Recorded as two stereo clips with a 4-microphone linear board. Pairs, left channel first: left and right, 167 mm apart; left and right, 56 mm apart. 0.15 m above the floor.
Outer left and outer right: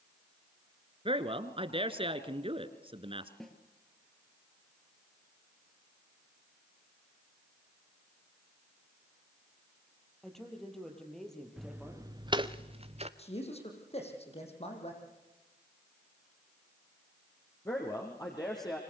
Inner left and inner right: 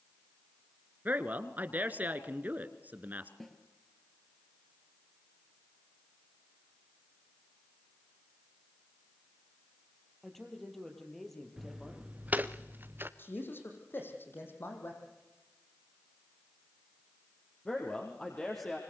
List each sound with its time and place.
1.1 s a man speaking: 35° right (ahead or behind), 1.9 m
3.4 s a snare drum: centre (ahead or behind), 3 m
10.2 s a man speaking: centre (ahead or behind), 5 m
11.6 s footsteps: 5° right (ahead or behind), 0.9 m; by 13.1 s 40° right (ahead or behind), 2 m
13.2 s a man speaking: 40° left (ahead or behind), 7.5 m
17.6 s a man speaking: 25° left (ahead or behind), 4 m